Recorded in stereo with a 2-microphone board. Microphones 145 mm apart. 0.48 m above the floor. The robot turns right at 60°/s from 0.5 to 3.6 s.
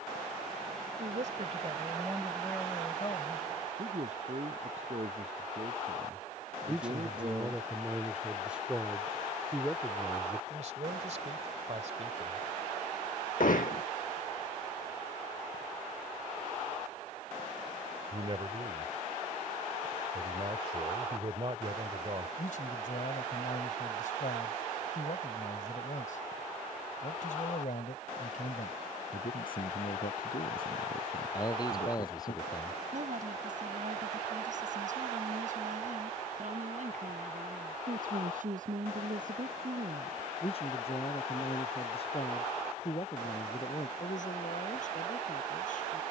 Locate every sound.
1.0 s a woman speaking: 80° right; by 3.5 s 65° left
3.8 s a man speaking: 50° right (ahead or behind)
6.7 s a man speaking: 10° right (ahead or behind)
10.5 s a man speaking: 50° right (ahead or behind)
13.4 s hammering: 70° left (ahead or behind)
18.1 s a man speaking: 40° right (ahead or behind)
22.4 s a man speaking: 65° left (ahead or behind)
29.1 s a man speaking: 80° left
31.3 s a man speaking: 25° left (ahead or behind)
32.9 s a woman speaking: 65° right (ahead or behind)
36.4 s a woman speaking: 60° right (ahead or behind)
37.9 s a woman speaking: 65° right (ahead or behind)
40.4 s a man speaking: 40° left (ahead or behind)
44.0 s a woman speaking: 60° left (ahead or behind)